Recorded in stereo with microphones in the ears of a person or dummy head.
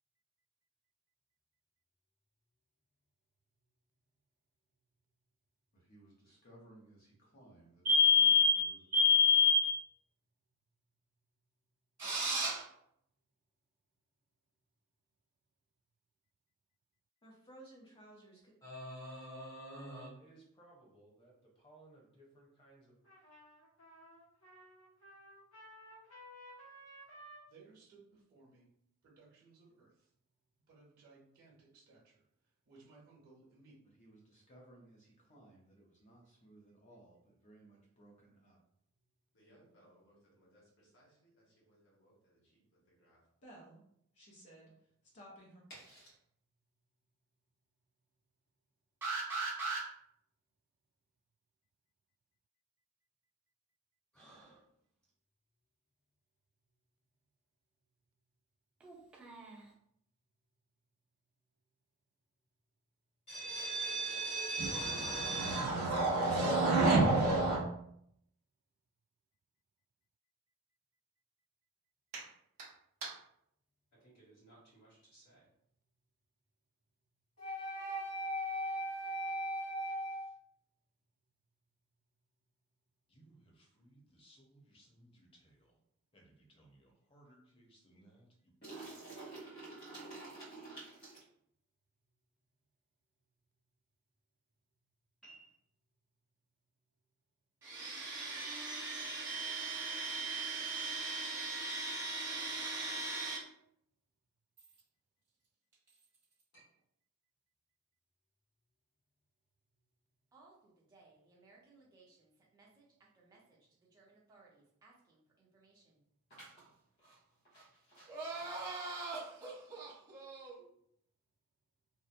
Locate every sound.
5.7 s a man speaking: 50° left (ahead or behind), 0.7 m
7.8 s a fire alarm: 45° right (ahead or behind), 1.3 m
12.0 s a drill: 20° right (ahead or behind), 1.4 m
17.2 s a woman speaking: 30° left (ahead or behind), 0.6 m
18.6 s singing: 20° left (ahead or behind), 0.7 m
20.2 s a man speaking: 30° left (ahead or behind), 0.8 m
23.0 s a trumpet: 80° left, 0.8 m
27.5 s a man speaking: 55° right (ahead or behind), 0.9 m
33.8 s a man speaking: 35° left (ahead or behind), 0.6 m
39.3 s a man speaking: 65° left (ahead or behind), 1.1 m
43.4 s a woman speaking: 35° left (ahead or behind), 0.6 m
45.7 s a crack: 50° left (ahead or behind), 1.1 m
49.0 s an alarm: 10° right (ahead or behind), 0.9 m
54.1 s breathing: 10° left (ahead or behind), 1.4 m
58.8 s a child speaking: 5° right (ahead or behind), 0.5 m
63.3 s a bell: 40° left (ahead or behind), 1.7 m
64.6 s a whoosh: 30° right (ahead or behind), 1.0 m
72.1 s a clap: 45° right (ahead or behind), 0.9 m
73.9 s a man speaking: 60° left (ahead or behind), 1.4 m
77.4 s a flute: 40° left (ahead or behind), 1.9 m
83.1 s a man speaking: 30° left (ahead or behind), 0.7 m
88.6 s a splash: 25° left (ahead or behind), 0.9 m
95.2 s a piano: 5° left (ahead or behind), 0.6 m
97.6 s a blender: 10° right (ahead or behind), 0.7 m
104.6 s a dropped coin: 15° right (ahead or behind), 1.2 m
106.5 s a clink: 65° left (ahead or behind), 1.2 m
110.3 s a woman speaking: 20° right (ahead or behind), 0.7 m
116.3 s scissors: 35° left (ahead or behind), 0.9 m
118.1 s crying: 25° right (ahead or behind), 0.9 m